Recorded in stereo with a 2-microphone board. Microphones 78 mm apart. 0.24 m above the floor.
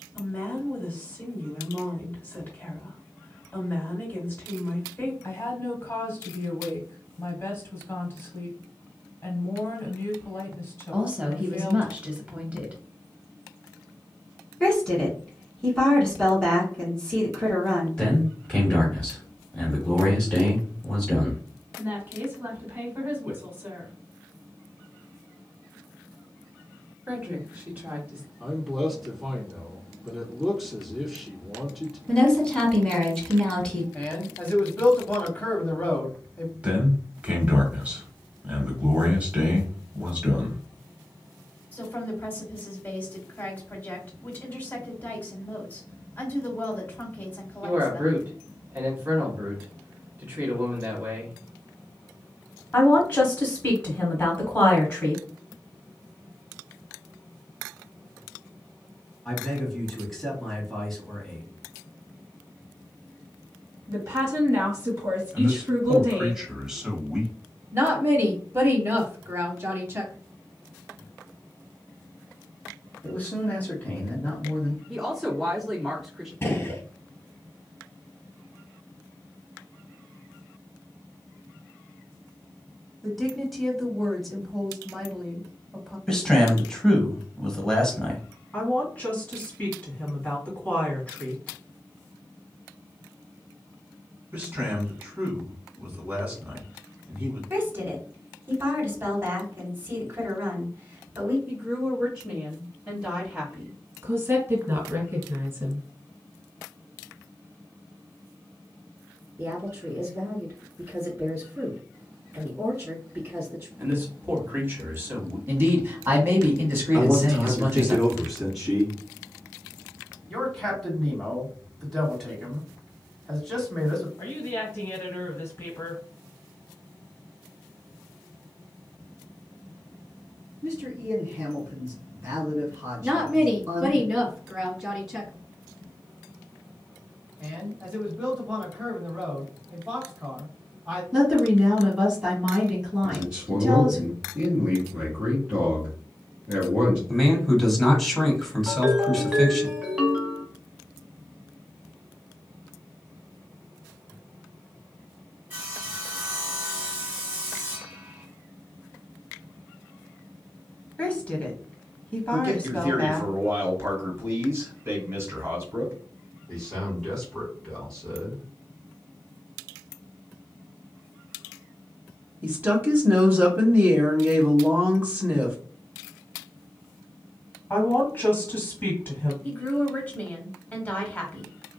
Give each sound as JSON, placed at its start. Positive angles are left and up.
{"t": 0.1, "sound": "a woman speaking", "side_deg": 25, "distance_m": 1.6}
{"t": 5.2, "sound": "a woman speaking", "side_deg": 35, "distance_m": 1.2}
{"t": 10.9, "sound": "a woman speaking", "side_deg": -15, "distance_m": 1.0}
{"t": 14.6, "sound": "a woman speaking", "side_deg": 10, "distance_m": 2.0}
{"t": 18.0, "sound": "a man speaking", "side_deg": 15, "distance_m": 1.7}
{"t": 21.8, "sound": "a woman speaking", "side_deg": -25, "distance_m": 1.7}
{"t": 27.1, "sound": "a woman speaking", "side_deg": -25, "distance_m": 1.7}
{"t": 28.4, "sound": "a man speaking", "side_deg": -5, "distance_m": 2.0}
{"t": 32.1, "sound": "a woman speaking", "side_deg": 15, "distance_m": 1.6}
{"t": 34.0, "sound": "a man speaking", "side_deg": 25, "distance_m": 1.0}
{"t": 36.6, "sound": "a man speaking", "side_deg": -20, "distance_m": 0.9}
{"t": 41.7, "sound": "a woman speaking", "side_deg": 25, "distance_m": 1.6}
{"t": 47.6, "sound": "a man speaking", "side_deg": -25, "distance_m": 1.3}
{"t": 52.7, "sound": "a woman speaking", "side_deg": 30, "distance_m": 1.1}
{"t": 59.2, "sound": "a man speaking", "side_deg": 5, "distance_m": 1.5}
{"t": 63.9, "sound": "a woman speaking", "side_deg": -30, "distance_m": 1.9}
{"t": 65.3, "sound": "a man speaking", "side_deg": -10, "distance_m": 1.2}
{"t": 67.7, "sound": "a woman speaking", "side_deg": -35, "distance_m": 1.1}
{"t": 73.0, "sound": "a man speaking", "side_deg": 25, "distance_m": 1.2}
{"t": 74.9, "sound": "a woman speaking", "side_deg": 0, "distance_m": 2.0}
{"t": 76.4, "sound": "a gunshot", "side_deg": 35, "distance_m": 0.8}
{"t": 83.0, "sound": "a woman speaking", "side_deg": 0, "distance_m": 1.1}
{"t": 86.1, "sound": "a man speaking", "side_deg": 10, "distance_m": 1.0}
{"t": 88.5, "sound": "a woman speaking", "side_deg": 20, "distance_m": 1.9}
{"t": 94.3, "sound": "a man speaking", "side_deg": -25, "distance_m": 1.9}
{"t": 97.5, "sound": "a woman speaking", "side_deg": -30, "distance_m": 1.6}
{"t": 101.5, "sound": "a woman speaking", "side_deg": -10, "distance_m": 2.0}
{"t": 104.0, "sound": "a woman speaking", "side_deg": -35, "distance_m": 1.7}
{"t": 109.4, "sound": "a woman speaking", "side_deg": -20, "distance_m": 2.5}
{"t": 113.8, "sound": "a man speaking", "side_deg": -30, "distance_m": 1.2}
{"t": 115.5, "sound": "a man speaking", "side_deg": -30, "distance_m": 1.9}
{"t": 116.9, "sound": "a man speaking", "side_deg": -5, "distance_m": 2.0}
{"t": 120.3, "sound": "a man speaking", "side_deg": 5, "distance_m": 2.5}
{"t": 124.2, "sound": "a woman speaking", "side_deg": 35, "distance_m": 1.5}
{"t": 130.6, "sound": "a man speaking", "side_deg": -30, "distance_m": 2.0}
{"t": 133.0, "sound": "a woman speaking", "side_deg": -5, "distance_m": 2.0}
{"t": 137.4, "sound": "a man speaking", "side_deg": -10, "distance_m": 1.4}
{"t": 141.1, "sound": "a woman speaking", "side_deg": -10, "distance_m": 1.5}
{"t": 143.0, "sound": "a man speaking", "side_deg": -15, "distance_m": 1.7}
{"t": 147.1, "sound": "a man speaking", "side_deg": 0, "distance_m": 1.1}
{"t": 148.7, "sound": "a ringtone", "side_deg": -10, "distance_m": 1.3}
{"t": 155.5, "sound": "sawing", "side_deg": -25, "distance_m": 1.6}
{"t": 161.0, "sound": "a woman speaking", "side_deg": 20, "distance_m": 1.0}
{"t": 162.3, "sound": "a man speaking", "side_deg": -35, "distance_m": 1.4}
{"t": 166.5, "sound": "a man speaking", "side_deg": 10, "distance_m": 2.0}
{"t": 172.4, "sound": "a woman speaking", "side_deg": -25, "distance_m": 1.1}
{"t": 177.7, "sound": "a woman speaking", "side_deg": 30, "distance_m": 1.7}
{"t": 179.4, "sound": "a woman speaking", "side_deg": 20, "distance_m": 1.0}